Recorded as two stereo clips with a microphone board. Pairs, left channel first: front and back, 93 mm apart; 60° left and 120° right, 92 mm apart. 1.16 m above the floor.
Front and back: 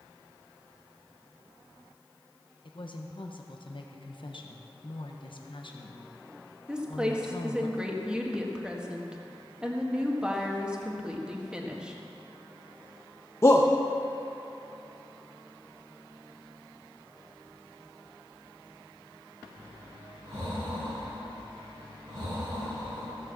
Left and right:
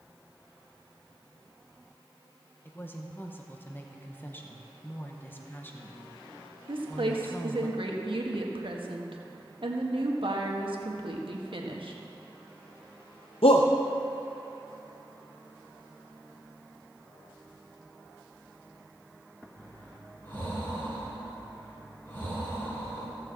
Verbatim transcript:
It was impossible to make the confession more dispassionately. This place is in great beauty at present, and the new byre is completely finished. Whoa!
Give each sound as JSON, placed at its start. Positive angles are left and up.
{"t": 2.6, "sound": "a woman speaking", "azimuth_deg": -5, "distance_m": 1.0}
{"t": 6.7, "sound": "a woman speaking", "azimuth_deg": -100, "distance_m": 1.6}
{"t": 13.4, "sound": "a shout", "azimuth_deg": 60, "distance_m": 0.7}
{"t": 19.6, "sound": "breathing", "azimuth_deg": 125, "distance_m": 5.5}